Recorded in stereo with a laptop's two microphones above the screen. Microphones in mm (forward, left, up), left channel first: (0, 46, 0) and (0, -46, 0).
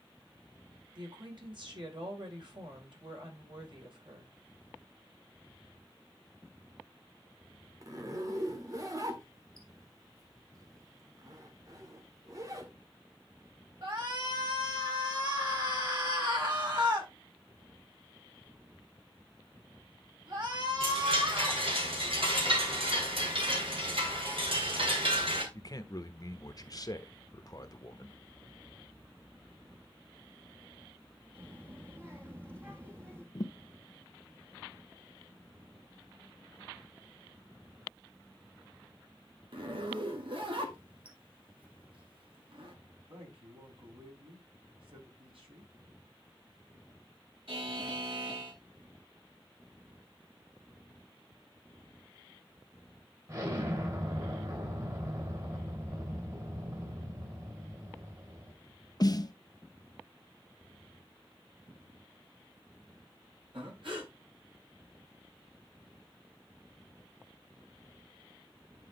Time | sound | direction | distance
0.9 | a woman speaking | 60° right (ahead or behind) | 4 m
7.8 | a zipper | 40° right (ahead or behind) | 1.4 m
13.8 | a shout | 50° right (ahead or behind) | 4 m
20.8 | a chime | 80° right | 3.5 m
25.5 | a man speaking | 45° left (ahead or behind) | 1.1 m
31.4 | a child speaking | 25° right (ahead or behind) | 1.2 m
33.4 | a thud | 45° left (ahead or behind) | 0.7 m
39.5 | a zipper | 65° right (ahead or behind) | 1.7 m
43.1 | a man speaking | 70° right (ahead or behind) | 7 m
47.5 | a buzzer | 65° right (ahead or behind) | 7.5 m
53.3 | an explosion | 40° right (ahead or behind) | 3.5 m
59.0 | a snare drum | 45° left (ahead or behind) | 0.7 m
63.5 | breathing | 65° right (ahead or behind) | 5 m